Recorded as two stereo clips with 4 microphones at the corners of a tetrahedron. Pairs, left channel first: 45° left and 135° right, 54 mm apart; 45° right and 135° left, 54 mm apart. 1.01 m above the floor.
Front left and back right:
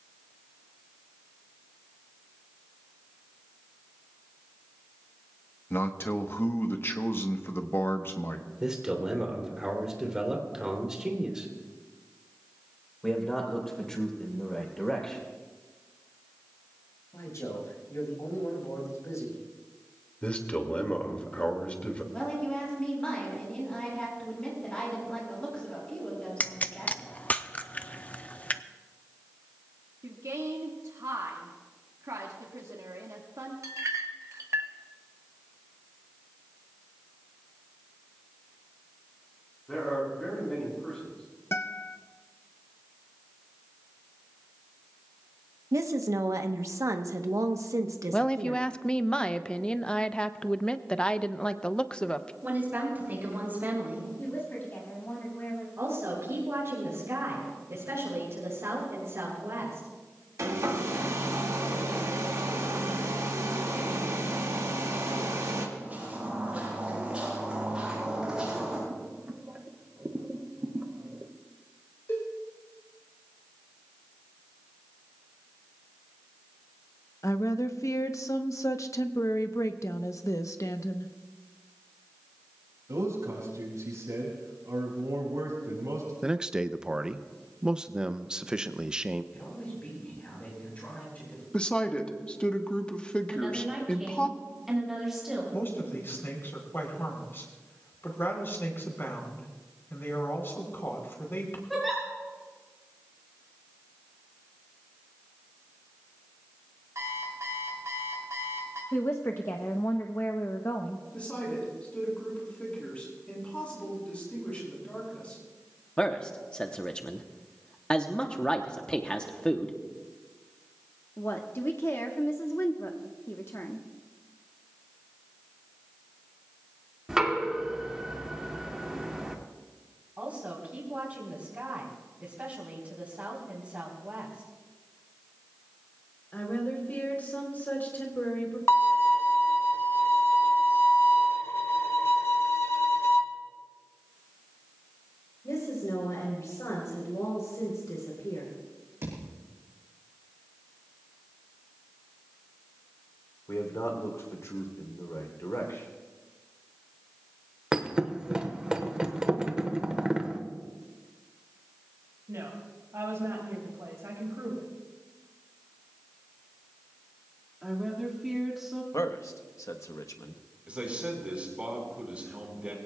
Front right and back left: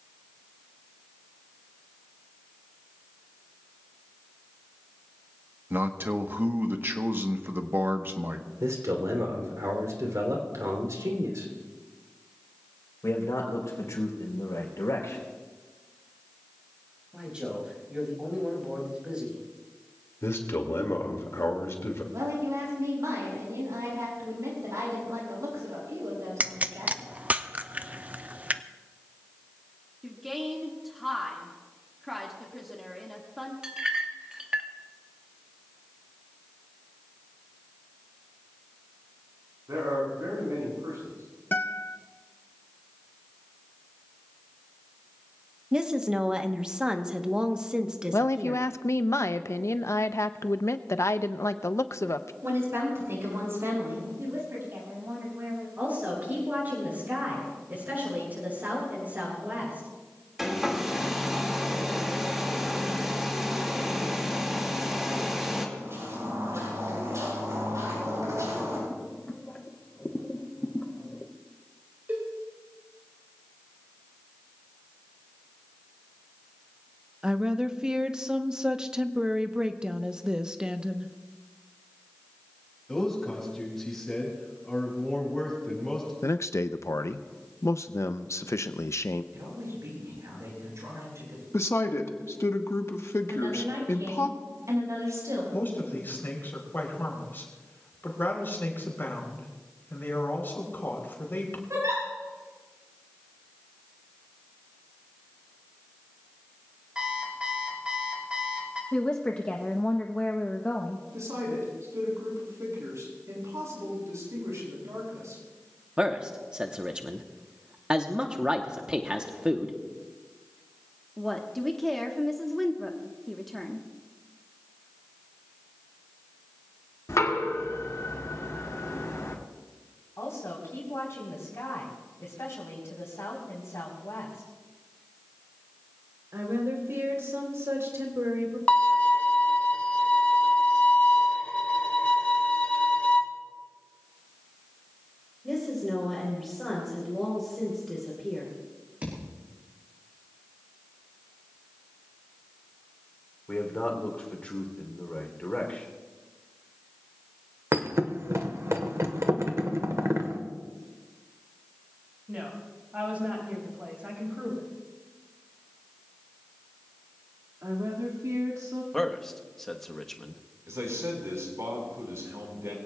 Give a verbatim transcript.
Not tell who the chosen for the barbs might. This dilemma of ours developed. Missus Noah and her sons had long since disappeared. Well, if you ask me my opinion, I'd have to admit that I didn't like the looks of a... One is bound to think of one's family. We whispered together and wondered wherever... Also, keep watching the sky, especially to the south and southwest. I rather feared some such temporary breakdown as this, Stanton. Those costumes, he said, are of more worth than most. The next day, the party, most of them sufficiently ashamed. It always beat me how they contrived to... Beside it stood a group of figures in pop... And another still. Most of these snakes are quite harmless, but rattlesnakes abound, and they are also caught for they... We whispered together and wondered where we were going. Beside it stood a group of figures, impossible to distinguish in the darkness. First, said Sir Richmond, as much right as a pig has to food. What do we care for Missus Winthrop? He returned. Also, keep watching the sky, especially to the south and southwest. I rather feared some such temporary... Missus Noah and her sons had long since disappeared. We have not looked for truth in the right direction. No, I was not near the place. I can prove it. I rather feared some... First, said Sir Richmond. As I said this, Bob put his helm down.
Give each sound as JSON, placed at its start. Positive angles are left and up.
{"t": 5.7, "sound": "a man speaking", "azimuth_deg": 90, "distance_m": 1.1}
{"t": 8.6, "sound": "a man speaking", "azimuth_deg": 145, "distance_m": 3.0}
{"t": 13.0, "sound": "a man speaking", "azimuth_deg": -35, "distance_m": 3.5}
{"t": 17.1, "sound": "a man speaking", "azimuth_deg": 65, "distance_m": 6.0}
{"t": 20.2, "sound": "a man speaking", "azimuth_deg": -20, "distance_m": 2.0}
{"t": 22.1, "sound": "a woman speaking", "azimuth_deg": 115, "distance_m": 8.0}
{"t": 26.4, "sound": "a pop", "azimuth_deg": 90, "distance_m": 0.5}
{"t": 30.0, "sound": "a woman speaking", "azimuth_deg": -140, "distance_m": 1.9}
{"t": 33.6, "sound": "a clink", "azimuth_deg": -150, "distance_m": 1.2}
{"t": 39.7, "sound": "a man speaking", "azimuth_deg": 120, "distance_m": 9.0}
{"t": 41.5, "sound": "a guitar", "azimuth_deg": 5, "distance_m": 1.1}
{"t": 45.7, "sound": "a woman speaking", "azimuth_deg": -150, "distance_m": 1.0}
{"t": 48.1, "sound": "a woman speaking", "azimuth_deg": -25, "distance_m": 0.6}
{"t": 52.4, "sound": "a woman speaking", "azimuth_deg": 170, "distance_m": 7.5}
{"t": 54.2, "sound": "a woman speaking", "azimuth_deg": 95, "distance_m": 7.0}
{"t": 55.8, "sound": "a woman speaking", "azimuth_deg": -175, "distance_m": 6.5}
{"t": 60.4, "sound": "a hair dryer", "azimuth_deg": -145, "distance_m": 2.0}
{"t": 65.8, "sound": "footsteps", "azimuth_deg": 165, "distance_m": 7.5}
{"t": 68.9, "sound": "boiling", "azimuth_deg": -100, "distance_m": 0.9}
{"t": 72.1, "sound": "a cowbell", "azimuth_deg": 80, "distance_m": 4.0}
{"t": 77.2, "sound": "a woman speaking", "azimuth_deg": 60, "distance_m": 0.9}
{"t": 82.9, "sound": "a man speaking", "azimuth_deg": -130, "distance_m": 6.0}
{"t": 86.2, "sound": "a man speaking", "azimuth_deg": -60, "distance_m": 0.5}
{"t": 89.3, "sound": "a man speaking", "azimuth_deg": 110, "distance_m": 9.0}
{"t": 91.5, "sound": "a woman speaking", "azimuth_deg": -25, "distance_m": 1.2}
{"t": 93.3, "sound": "a woman speaking", "azimuth_deg": 140, "distance_m": 6.5}
{"t": 95.5, "sound": "a man speaking", "azimuth_deg": 0, "distance_m": 3.5}
{"t": 101.7, "sound": "a giggle", "azimuth_deg": 135, "distance_m": 6.5}
{"t": 107.0, "sound": "an alarm clock", "azimuth_deg": -155, "distance_m": 3.5}
{"t": 108.9, "sound": "a woman speaking", "azimuth_deg": 20, "distance_m": 0.8}
{"t": 111.1, "sound": "a woman speaking", "azimuth_deg": 110, "distance_m": 8.0}
{"t": 116.0, "sound": "a man speaking", "azimuth_deg": 90, "distance_m": 0.8}
{"t": 121.2, "sound": "a woman speaking", "azimuth_deg": 40, "distance_m": 1.0}
{"t": 127.1, "sound": "knocking", "azimuth_deg": -55, "distance_m": 2.0}
{"t": 130.2, "sound": "a woman speaking", "azimuth_deg": -80, "distance_m": 3.5}
{"t": 136.3, "sound": "a woman speaking", "azimuth_deg": 100, "distance_m": 3.5}
{"t": 138.7, "sound": "a violin", "azimuth_deg": 15, "distance_m": 1.2}
{"t": 145.4, "sound": "a woman speaking", "azimuth_deg": 45, "distance_m": 4.0}
{"t": 149.0, "sound": "a thud", "azimuth_deg": -160, "distance_m": 5.0}
{"t": 153.5, "sound": "a man speaking", "azimuth_deg": 20, "distance_m": 3.0}
{"t": 157.7, "sound": "a thud", "azimuth_deg": 155, "distance_m": 1.2}
{"t": 162.3, "sound": "a woman speaking", "azimuth_deg": -165, "distance_m": 5.5}
{"t": 167.6, "sound": "a woman speaking", "azimuth_deg": 140, "distance_m": 2.0}
{"t": 168.9, "sound": "a man speaking", "azimuth_deg": 35, "distance_m": 1.1}
{"t": 170.7, "sound": "a man speaking", "azimuth_deg": 160, "distance_m": 4.0}